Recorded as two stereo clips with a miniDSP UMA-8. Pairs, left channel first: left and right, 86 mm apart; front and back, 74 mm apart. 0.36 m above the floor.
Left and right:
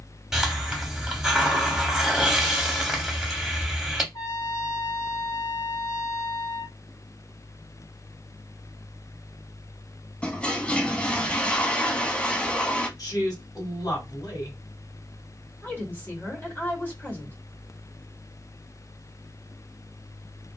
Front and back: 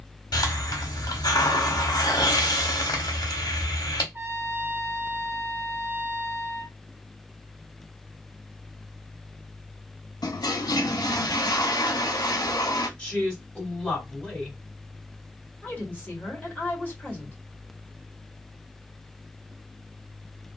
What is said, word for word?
She's lovely. I didn't see her, and I was present.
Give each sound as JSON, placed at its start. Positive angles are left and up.
{"t": 0.3, "sound": "a hiss", "azimuth_deg": -5, "distance_m": 0.8}
{"t": 4.1, "sound": "a trumpet", "azimuth_deg": 130, "distance_m": 0.8}
{"t": 10.2, "sound": "a toilet flushing", "azimuth_deg": 15, "distance_m": 0.6}
{"t": 13.0, "sound": "a woman speaking", "azimuth_deg": 75, "distance_m": 1.6}
{"t": 15.6, "sound": "a woman speaking", "azimuth_deg": 50, "distance_m": 1.7}